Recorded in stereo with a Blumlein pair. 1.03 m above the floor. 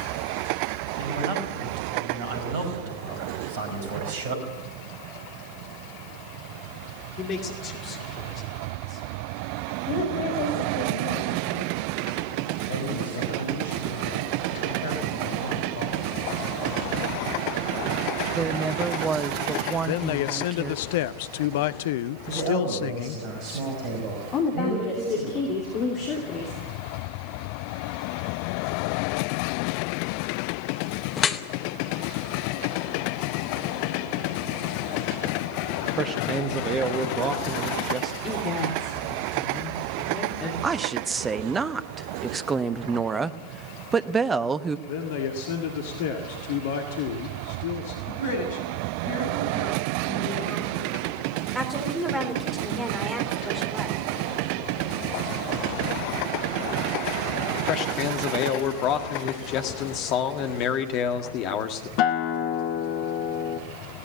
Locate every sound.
1.0 s a man speaking: 50° right, 5 m
7.2 s a man speaking: 30° left, 2.5 m
9.9 s a woman speaking: 45° left, 4 m
12.7 s a man speaking: 60° left, 5 m
18.4 s a woman speaking: 20° right, 0.8 m
19.9 s a man speaking: 50° left, 0.6 m
22.3 s a man speaking: 35° right, 5.5 m
24.3 s a woman speaking: 35° left, 3.5 m
31.2 s dripping: 25° left, 1.0 m
36.0 s a man speaking: 25° right, 1.4 m
38.2 s a woman speaking: 25° left, 3 m
40.6 s a woman speaking: 15° right, 0.9 m
44.9 s a man speaking: 50° left, 1.9 m
48.1 s a woman speaking: 60° left, 7 m
51.5 s a woman speaking: 5° right, 3.5 m
57.7 s a man speaking: 40° left, 1.7 m
62.0 s a guitar: 45° left, 1.2 m